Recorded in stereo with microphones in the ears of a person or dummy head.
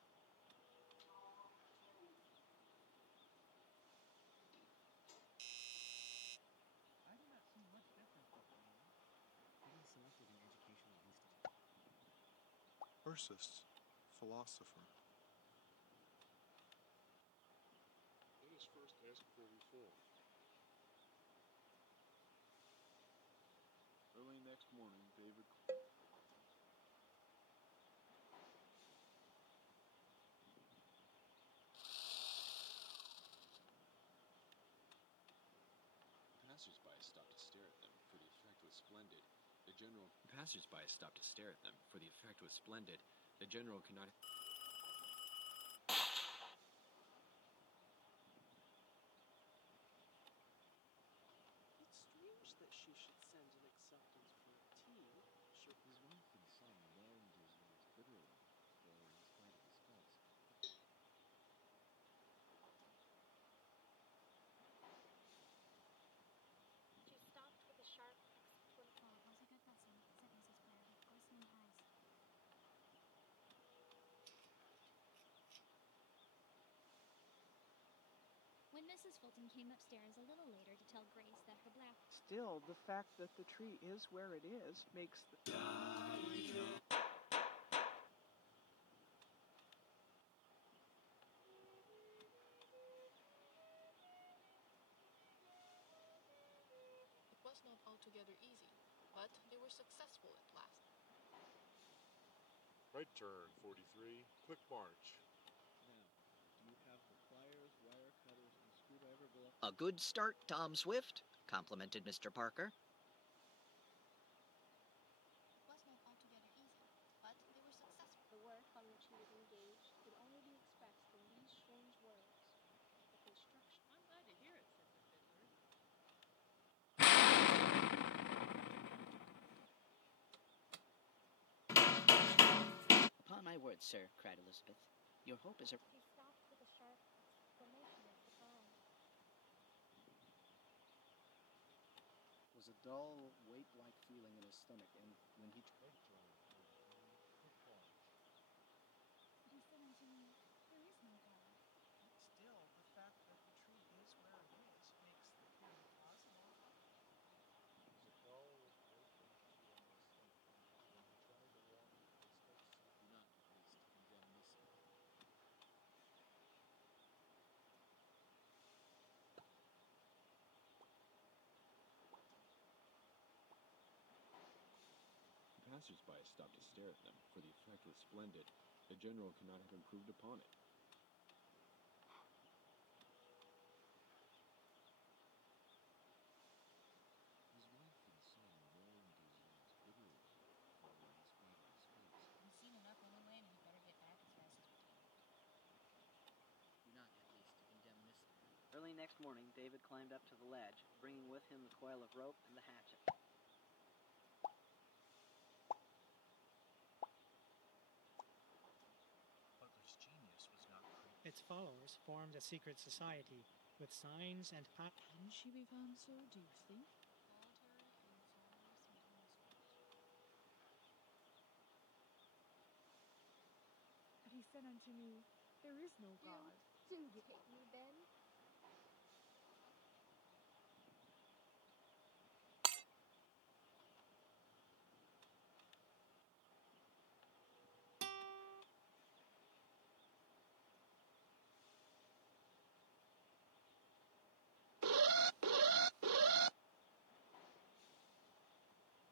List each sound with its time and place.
1.0 s a sliding door: 35° left (ahead or behind)
5.4 s a doorbell: 65° right (ahead or behind)
7.0 s a man speaking: 45° right (ahead or behind)
9.7 s a man speaking: 40° left (ahead or behind)
11.4 s a pop: 85° left
13.1 s a man speaking: 65° left (ahead or behind)
18.4 s a man speaking: 35° right (ahead or behind)
24.1 s a man speaking: 30° right (ahead or behind)
25.7 s a cowbell: 15° right (ahead or behind)
31.7 s sawing: 70° left (ahead or behind)
36.3 s a man speaking: 20° right (ahead or behind)
40.2 s a man speaking: 5° right (ahead or behind)
44.2 s a phone ringing: 40° left (ahead or behind)
45.9 s a gunshot: centre (ahead or behind)
51.8 s a woman speaking: 75° left (ahead or behind)
55.8 s a man speaking: 20° right (ahead or behind)
60.6 s a cowbell: 55° left (ahead or behind)
67.1 s a woman speaking: 10° right (ahead or behind)
69.0 s a woman speaking: 60° left (ahead or behind)
74.3 s keys jangling: 85° right
78.7 s a woman speaking: 50° left (ahead or behind)
82.1 s a woman speaking: 15° left (ahead or behind)
85.5 s singing: 70° left (ahead or behind)
86.9 s a gunshot: 35° left (ahead or behind)
91.4 s a flute: 35° right (ahead or behind)
97.3 s a woman speaking: 75° left (ahead or behind)
102.9 s a man speaking: 15° left (ahead or behind)
105.8 s a man speaking: 40° left (ahead or behind)
109.6 s a man speaking: centre (ahead or behind)
115.6 s a woman speaking: 85° left
118.3 s a woman speaking: centre (ahead or behind)
123.9 s a woman speaking: 5° left (ahead or behind)
127.0 s an explosion: 55° left (ahead or behind)
130.3 s a door slam: 55° right (ahead or behind)
131.7 s hammering: 15° left (ahead or behind)
133.2 s a man speaking: 40° left (ahead or behind)
135.9 s a woman speaking: 10° right (ahead or behind)
142.5 s a man speaking: 20° left (ahead or behind)
145.8 s a man speaking: 40° right (ahead or behind)
149.4 s a woman speaking: 55° left (ahead or behind)
152.2 s a woman speaking: 85° left
157.9 s a man speaking: 20° right (ahead or behind)
163.0 s a man speaking: 40° left (ahead or behind)
169.4 s a pop: 30° right (ahead or behind)
175.6 s a man speaking: 35° right (ahead or behind)
182.1 s breathing: centre (ahead or behind)
187.5 s a man speaking: 50° right (ahead or behind)
192.4 s a woman speaking: 55° left (ahead or behind)
196.8 s a man speaking: centre (ahead or behind)
198.7 s a man speaking: 10° left (ahead or behind)
203.1 s a pop: 40° left (ahead or behind)
209.6 s a man speaking: 85° left
211.2 s a man speaking: 40° right (ahead or behind)
215.0 s a woman speaking: 60° left (ahead or behind)
217.3 s a woman speaking: 75° left (ahead or behind)
224.2 s a woman speaking: 10° left (ahead or behind)
226.2 s a woman speaking: 15° right (ahead or behind)
232.6 s breaking glass: 30° right (ahead or behind)
238.0 s a guitar: 70° right (ahead or behind)
244.8 s an alarm: 75° right (ahead or behind)